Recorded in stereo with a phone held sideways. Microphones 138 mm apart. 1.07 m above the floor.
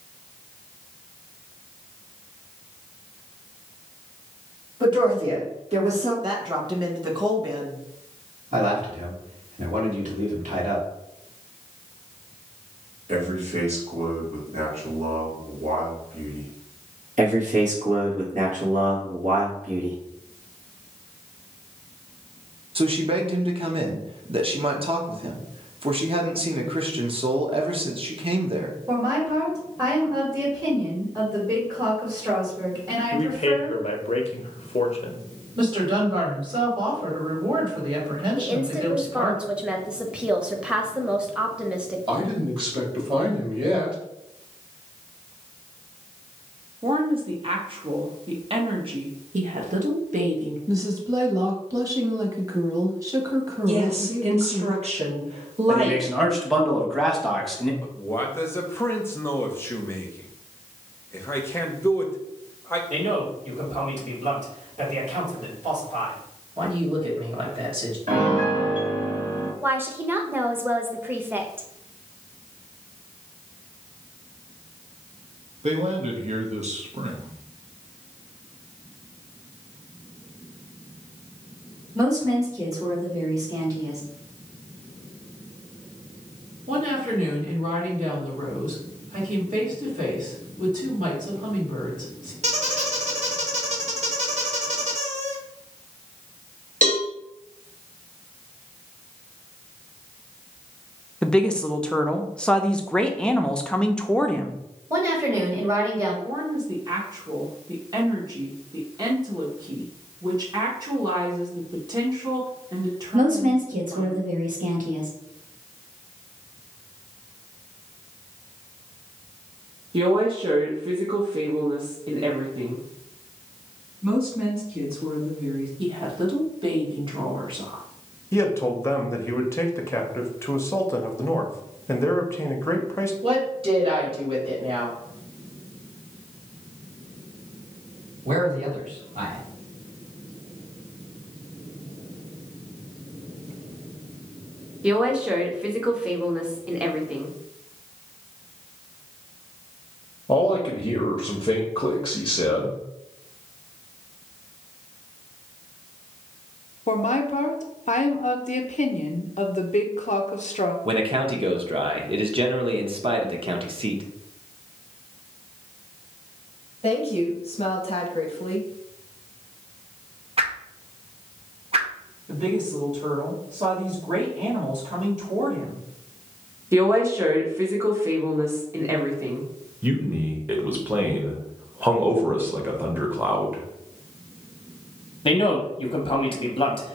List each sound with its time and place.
4.8 s a woman speaking: 35° right (ahead or behind), 1.7 m; by 6.1 s 65° right (ahead or behind), 1.6 m
6.2 s a man speaking: 35° right (ahead or behind), 1.1 m
8.5 s a man speaking: 75° right (ahead or behind), 1.8 m
13.1 s a man speaking: 55° right (ahead or behind), 1.6 m
17.2 s a man speaking: 75° right (ahead or behind), 1.3 m
22.8 s a man speaking: 45° right (ahead or behind), 0.8 m
28.9 s a woman speaking: 25° right (ahead or behind), 1.5 m
33.1 s a man speaking: 55° left (ahead or behind), 0.5 m
35.6 s a woman speaking: 40° right (ahead or behind), 1.6 m
38.4 s a woman speaking: 10° right (ahead or behind), 0.8 m
42.1 s a man speaking: 35° right (ahead or behind), 1.4 m
46.8 s a woman speaking: 45° right (ahead or behind), 0.9 m
49.3 s a woman speaking: 75° right (ahead or behind), 0.9 m
50.7 s a woman speaking: 25° right (ahead or behind), 1.0 m
53.7 s a woman speaking: 55° right (ahead or behind), 1.2 m
55.7 s a man speaking: centre (ahead or behind), 1.0 m
57.8 s a man speaking: 20° left (ahead or behind), 0.7 m
62.9 s a man speaking: 65° right (ahead or behind), 1.9 m
66.6 s a man speaking: 45° right (ahead or behind), 1.3 m
68.1 s a piano: 80° right, 1.3 m
69.6 s a woman speaking: 15° right (ahead or behind), 0.6 m
75.6 s a man speaking: 60° right (ahead or behind), 0.7 m
82.0 s a woman speaking: 25° right (ahead or behind), 1.4 m
86.7 s a woman speaking: 80° right, 1.9 m
92.4 s a squeak: 60° right (ahead or behind), 0.8 m
96.8 s a cowbell: 75° right (ahead or behind), 1.3 m
101.2 s a woman speaking: 5° left (ahead or behind), 0.5 m
104.9 s a woman speaking: 25° right (ahead or behind), 1.5 m
106.2 s a woman speaking: 30° right (ahead or behind), 1.0 m
113.1 s a woman speaking: 80° right, 1.1 m
119.9 s a woman speaking: 45° right (ahead or behind), 0.6 m
124.0 s a woman speaking: 10° right (ahead or behind), 1.4 m
125.8 s a woman speaking: 40° right (ahead or behind), 1.2 m
128.3 s a man speaking: 20° left (ahead or behind), 0.6 m
133.2 s a woman speaking: 45° right (ahead or behind), 1.4 m
138.2 s a man speaking: 80° right, 2 m
144.8 s a woman speaking: 10° right (ahead or behind), 0.7 m
150.3 s a man speaking: 35° left (ahead or behind), 0.6 m
156.9 s a woman speaking: 65° left (ahead or behind), 0.5 m
160.8 s a man speaking: 45° right (ahead or behind), 0.7 m
166.8 s a woman speaking: 50° left (ahead or behind), 1.0 m
170.4 s a whoosh: 50° right (ahead or behind), 0.5 m
172.3 s a woman speaking: 70° right (ahead or behind), 1.9 m
176.7 s a woman speaking: 20° right (ahead or behind), 0.9 m
179.8 s a man speaking: 15° right (ahead or behind), 0.8 m
185.2 s a man speaking: 45° left (ahead or behind), 0.6 m